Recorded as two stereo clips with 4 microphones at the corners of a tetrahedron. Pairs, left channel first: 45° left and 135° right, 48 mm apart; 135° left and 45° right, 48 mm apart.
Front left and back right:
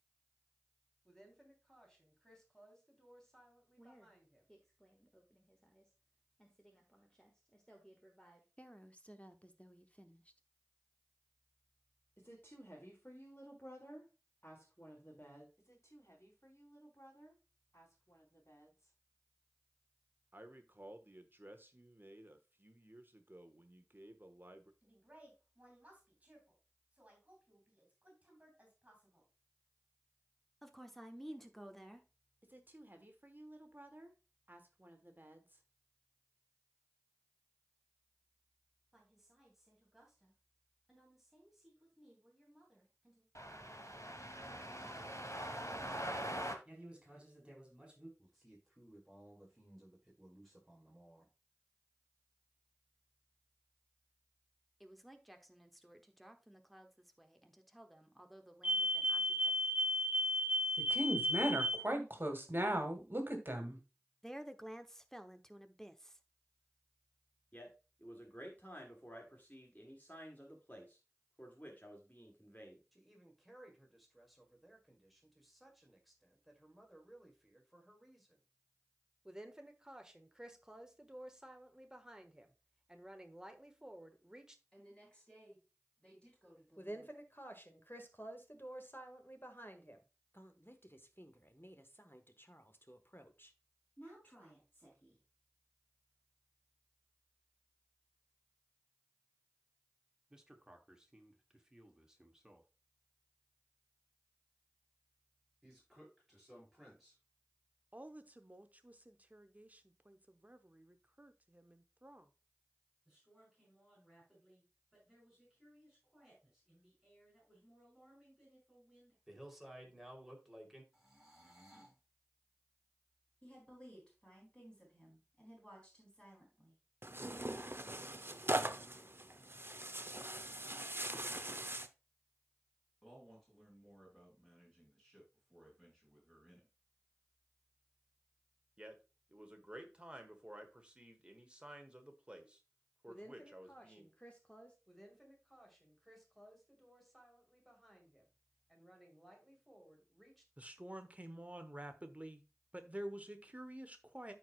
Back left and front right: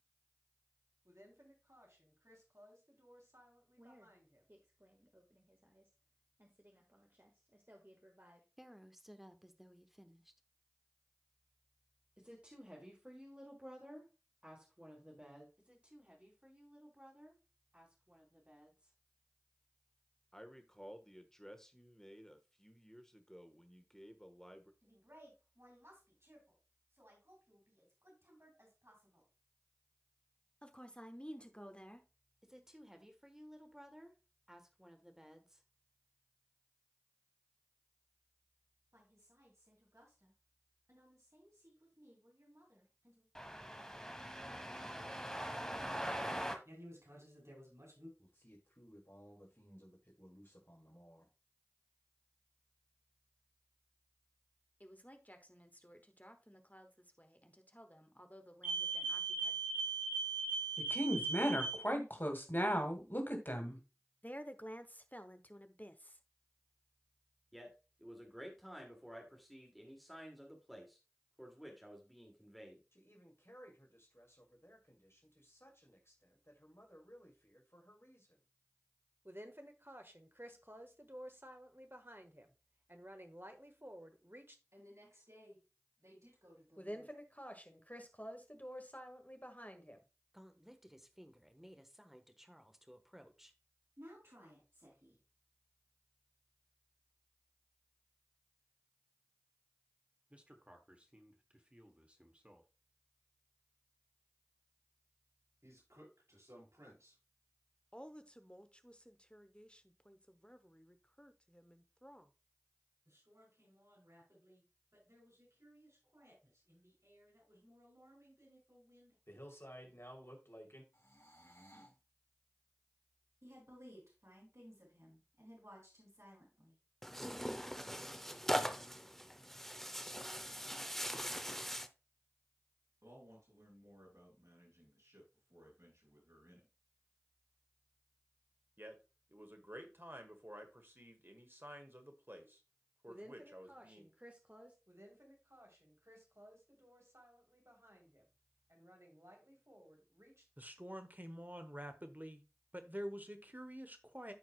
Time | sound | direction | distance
1.1 | a woman speaking | 35° right | 3 m
3.8 | a woman speaking | 30° right | 1.4 m
8.6 | a woman speaking | 35° left | 0.8 m
12.2 | a woman speaking | 15° left | 1.8 m
15.6 | a woman speaking | 20° left | 2.5 m
20.3 | a man speaking | 150° right | 1.1 m
24.8 | a woman speaking | 75° right | 3.5 m
30.6 | a woman speaking | 125° left | 1.0 m
32.4 | a woman speaking | 120° right | 1.6 m
38.9 | a woman speaking | 50° right | 2.5 m
43.4 | a bird | 55° left | 1.4 m
46.6 | a man speaking | 65° right | 5.5 m
48.2 | a man speaking | 135° left | 1.9 m
54.8 | a woman speaking | 130° left | 1.2 m
58.6 | a fire alarm | 85° right | 2 m
60.8 | a woman speaking | straight behind | 2.0 m
64.2 | a woman speaking | 120° left | 0.8 m
67.5 | a man speaking | 50° left | 1.6 m
72.9 | a man speaking | 135° left | 1.9 m
79.2 | a woman speaking | 60° right | 1.3 m
84.7 | a woman speaking | 30° right | 7 m
86.8 | a woman speaking | 85° left | 1.6 m
90.3 | a woman speaking | 40° left | 1.1 m
94.0 | a woman speaking | 25° right | 4.5 m
100.3 | a man speaking | 75° right | 1.4 m
105.6 | a man speaking | 50° right | 7 m
107.9 | a woman speaking | 170° right | 0.8 m
113.0 | a man speaking | 55° right | 6 m
119.3 | a man speaking | 140° left | 2.5 m
120.9 | snoring | 140° left | 3.5 m
123.4 | a woman speaking | 25° right | 4.5 m
127.0 | tearing paper | 145° right | 0.6 m
133.0 | a man speaking | 40° right | 6 m
138.8 | a man speaking | 70° right | 1.5 m
143.1 | a woman speaking | 5° right | 1.1 m
144.9 | a woman speaking | 45° right | 2.5 m
150.6 | a man speaking | 85° right | 1.0 m